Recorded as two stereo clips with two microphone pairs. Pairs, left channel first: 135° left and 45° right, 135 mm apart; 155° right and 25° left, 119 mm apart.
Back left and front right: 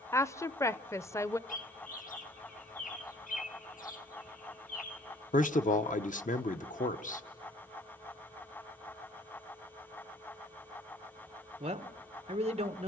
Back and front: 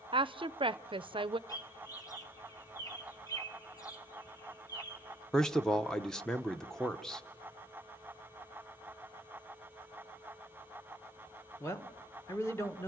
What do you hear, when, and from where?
0.1 s a woman speaking: 65° left, 0.5 m
1.5 s a bird: 145° left, 1.2 m
5.3 s a man speaking: 120° left, 0.9 m
11.6 s a man speaking: 85° right, 1.3 m